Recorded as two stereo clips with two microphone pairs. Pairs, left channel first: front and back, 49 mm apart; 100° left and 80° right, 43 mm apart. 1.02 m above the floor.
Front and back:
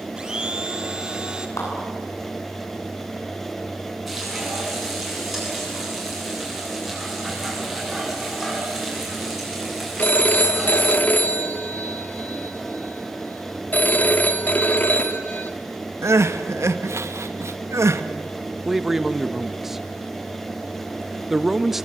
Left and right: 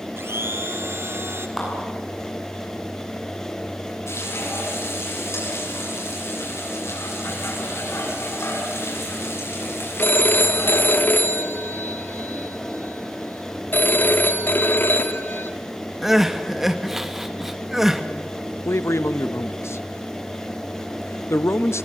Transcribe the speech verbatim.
Slavery among the Romans. The Romans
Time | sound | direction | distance
0.2 | a blender | 105° right | 2 m
1.6 | a clap | straight ahead | 10 m
4.1 | frying | 95° left | 9 m
10.0 | a phone ringing | 55° left | 1.5 m
16.0 | crying | 165° right | 1.2 m
18.6 | a man speaking | 100° left | 0.9 m